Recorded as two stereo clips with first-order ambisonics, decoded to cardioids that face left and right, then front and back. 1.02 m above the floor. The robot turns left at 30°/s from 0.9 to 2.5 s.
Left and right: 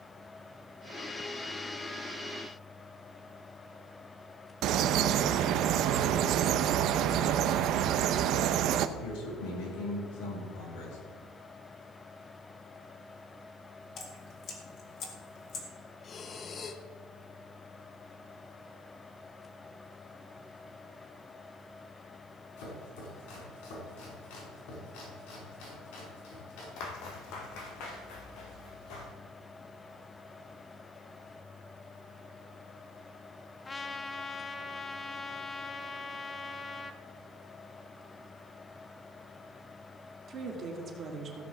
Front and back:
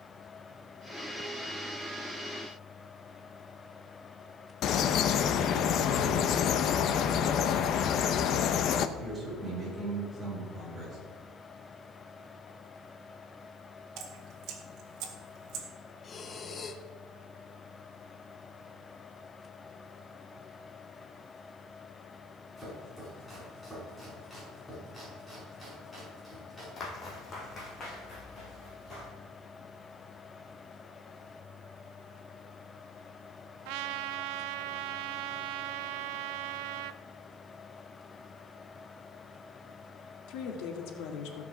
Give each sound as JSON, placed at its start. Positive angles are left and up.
{"t": 4.6, "sound": "a bird", "azimuth_deg": -45, "distance_m": 0.7}
{"t": 9.0, "sound": "a man speaking", "azimuth_deg": 105, "distance_m": 5.0}
{"t": 14.0, "sound": "dripping", "azimuth_deg": 140, "distance_m": 2.0}
{"t": 16.0, "sound": "breathing", "azimuth_deg": 50, "distance_m": 0.8}
{"t": 22.6, "sound": "chopping", "azimuth_deg": 85, "distance_m": 6.0}
{"t": 26.8, "sound": "footsteps", "azimuth_deg": 60, "distance_m": 2.5}
{"t": 33.6, "sound": "a trumpet", "azimuth_deg": 165, "distance_m": 0.6}
{"t": 40.3, "sound": "a woman speaking", "azimuth_deg": -25, "distance_m": 1.9}